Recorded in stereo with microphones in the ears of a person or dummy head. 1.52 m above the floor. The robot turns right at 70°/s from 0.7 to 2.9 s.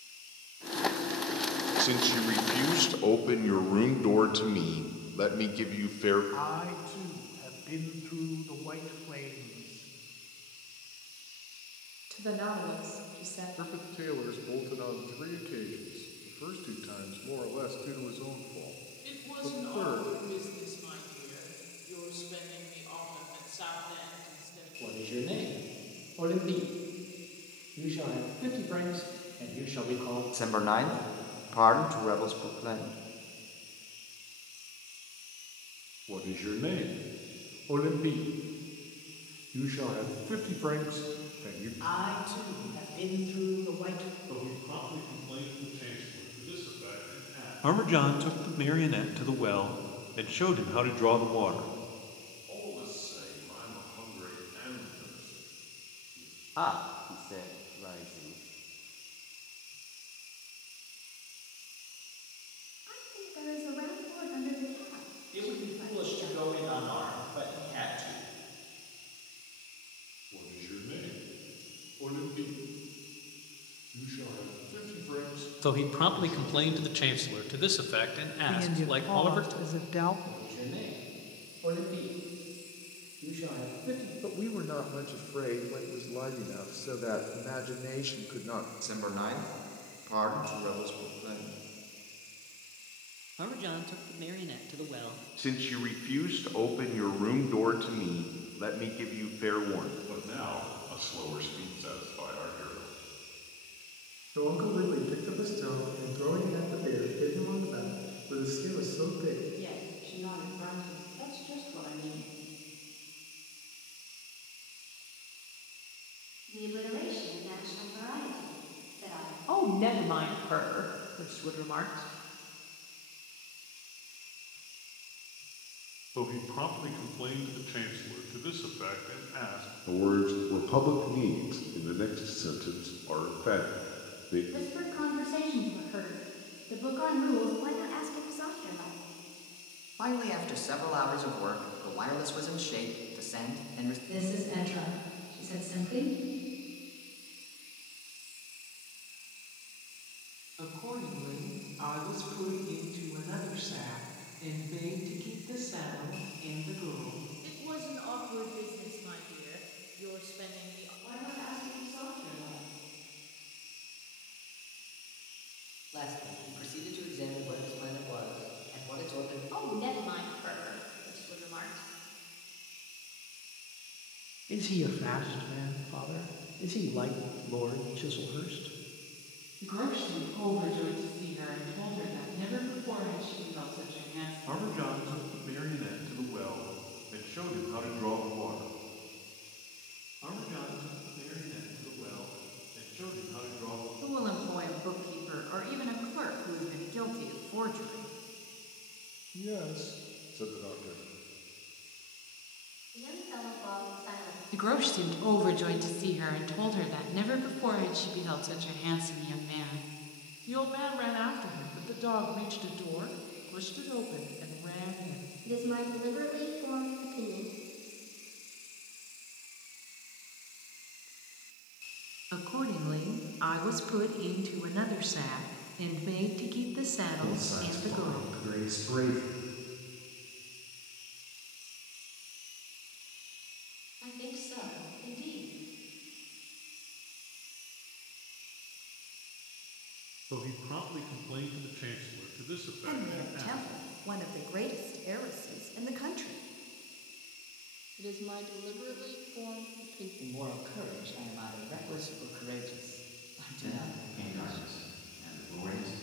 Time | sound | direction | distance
1.8 | a man speaking | 50° right | 0.8 m
6.3 | a man speaking | 15° left (ahead or behind) | 1.2 m
12.1 | a woman speaking | 75° right (ahead or behind) | 1.5 m
13.6 | a man speaking | 55° left (ahead or behind) | 1.1 m
19.0 | a woman speaking | 40° left (ahead or behind) | 4 m
24.8 | a man speaking | 10° right (ahead or behind) | 1.5 m
30.3 | a man speaking | 25° left (ahead or behind) | 0.7 m
36.1 | a man speaking | 15° right (ahead or behind) | 1.1 m
41.8 | a man speaking | 45° left (ahead or behind) | 3.5 m
44.3 | a man speaking | 35° right (ahead or behind) | 2.5 m
47.6 | a man speaking | 40° left (ahead or behind) | 0.8 m
52.5 | a man speaking | 15° right (ahead or behind) | 2.5 m
56.6 | a woman speaking | 15° left (ahead or behind) | 0.6 m
62.9 | a woman speaking | 65° left (ahead or behind) | 2.5 m
65.3 | a man speaking | 55° right (ahead or behind) | 2.5 m
70.3 | a man speaking | 60° left (ahead or behind) | 3 m
75.6 | a man speaking | 65° left (ahead or behind) | 0.9 m
78.5 | a woman speaking | 45° left (ahead or behind) | 0.5 m
80.2 | a man speaking | 60° right (ahead or behind) | 1.9 m
84.2 | a woman speaking | 15° left (ahead or behind) | 1.0 m
88.8 | a man speaking | 75° right (ahead or behind) | 1.3 m
93.4 | a man speaking | 50° right (ahead or behind) | 0.7 m
95.4 | a man speaking | 15° left (ahead or behind) | 0.6 m
100.1 | a man speaking | 15° right (ahead or behind) | 2.5 m
104.3 | a man speaking | 75° right (ahead or behind) | 1.8 m
109.6 | a woman speaking | 50° left (ahead or behind) | 3.5 m
116.5 | a woman speaking | 20° right (ahead or behind) | 3.5 m
119.5 | a woman speaking | 60° left (ahead or behind) | 0.8 m
126.2 | a man speaking | 30° left (ahead or behind) | 1.1 m
129.9 | a man speaking | 50° left (ahead or behind) | 0.7 m
134.5 | a woman speaking | 85° left | 1.6 m
137.6 | a woman speaking | 80° left | 2 m
140.0 | a man speaking | 80° left | 1.7 m
144.1 | a woman speaking | 55° right (ahead or behind) | 4.5 m
150.6 | a woman speaking | 40° right (ahead or behind) | 3.5 m
157.4 | a woman speaking | 50° right (ahead or behind) | 0.7 m
161.0 | a woman speaking | centre (ahead or behind) | 4.5 m
165.9 | a man speaking | 40° left (ahead or behind) | 3 m
169.5 | a woman speaking | 35° left (ahead or behind) | 2.5 m
174.5 | a man speaking | 45° left (ahead or behind) | 1.1 m
179.6 | a woman speaking | 30° right (ahead or behind) | 2.5 m
184.5 | a man speaking | 15° right (ahead or behind) | 1.7 m
190.2 | a man speaking | centre (ahead or behind) | 3 m
194.0 | a woman speaking | 60° right (ahead or behind) | 1.0 m
199.3 | a man speaking | 15° left (ahead or behind) | 1.0 m
202.9 | a woman speaking | 20° left (ahead or behind) | 4 m
204.5 | a woman speaking | 85° left | 1.2 m
210.5 | a woman speaking | 85° left | 1.3 m
215.4 | a woman speaking | 60° right (ahead or behind) | 1.5 m
222.3 | a woman speaking | 80° right | 1.1 m
227.2 | a man speaking | 80° right | 0.9 m
234.0 | a woman speaking | 25° left (ahead or behind) | 3.5 m
240.3 | a man speaking | 55° right (ahead or behind) | 0.7 m
242.8 | a woman speaking | 55° right (ahead or behind) | 0.8 m
248.0 | a woman speaking | 30° right (ahead or behind) | 1.1 m
250.2 | a man speaking | 35° right (ahead or behind) | 1.7 m
253.6 | a man speaking | 50° left (ahead or behind) | 2.5 m